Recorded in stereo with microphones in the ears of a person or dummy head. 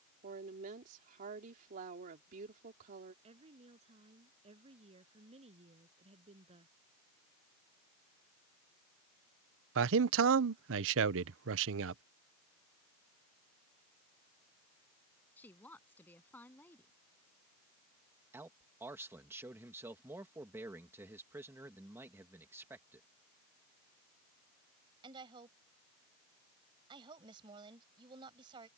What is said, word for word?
or an immense, hardy flower of beautiful color. Every mealtime, every year, for many years, it had been thus. "Got him, Tom?" I shouted, rushing up. "She wants to be a fine lady." Alp Arslan showed himself more forbearing to his prisoner than might have been expected. "And I hope, I hope, Miss Moreland, you will not be sorry."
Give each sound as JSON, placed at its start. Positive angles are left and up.
{"t": 0.2, "sound": "a woman speaking", "side_deg": -50}
{"t": 3.2, "sound": "a woman speaking", "side_deg": -35}
{"t": 9.8, "sound": "a man speaking", "side_deg": -75}
{"t": 15.4, "sound": "a woman speaking", "side_deg": 10}
{"t": 18.3, "sound": "a man speaking", "side_deg": -10}
{"t": 25.0, "sound": "a woman speaking", "side_deg": -30}